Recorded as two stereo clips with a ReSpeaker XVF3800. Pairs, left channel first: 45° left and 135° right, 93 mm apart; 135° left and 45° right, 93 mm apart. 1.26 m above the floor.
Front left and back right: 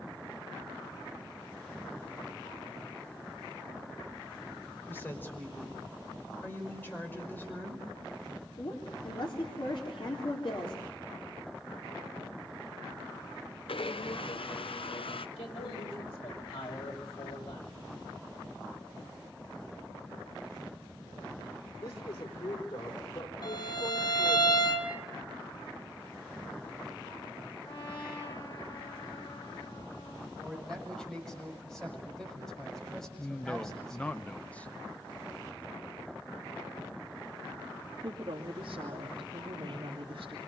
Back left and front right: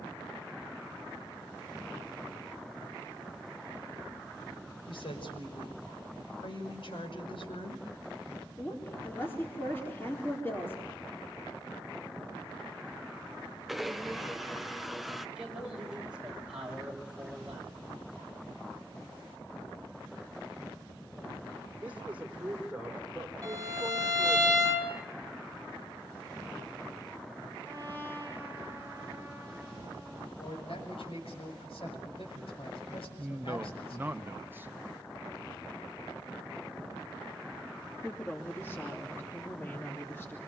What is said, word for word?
He said sweetly, "Are you in charge of this room?" Yes, I must have flourished a handful of bills. Generally, it takes an hour before that. This was a good dog, but we're going through it. Or that which makes no conceptible difference by its presence or no, absence. No, not notes. He could only be silent and remain under the stupor.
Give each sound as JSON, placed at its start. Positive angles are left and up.
{"t": 4.9, "sound": "a woman speaking", "azimuth_deg": 115, "distance_m": 5.5}
{"t": 8.6, "sound": "a woman speaking", "azimuth_deg": 70, "distance_m": 4.0}
{"t": 13.7, "sound": "a blender", "azimuth_deg": 45, "distance_m": 0.6}
{"t": 15.4, "sound": "a man speaking", "azimuth_deg": 35, "distance_m": 6.0}
{"t": 21.8, "sound": "a man speaking", "azimuth_deg": 30, "distance_m": 5.0}
{"t": 23.4, "sound": "a violin", "azimuth_deg": 15, "distance_m": 4.0}
{"t": 27.6, "sound": "a trumpet", "azimuth_deg": 20, "distance_m": 2.5}
{"t": 30.4, "sound": "a man speaking", "azimuth_deg": 130, "distance_m": 7.0}
{"t": 33.2, "sound": "a man speaking", "azimuth_deg": -10, "distance_m": 0.5}
{"t": 38.0, "sound": "a woman speaking", "azimuth_deg": -160, "distance_m": 2.5}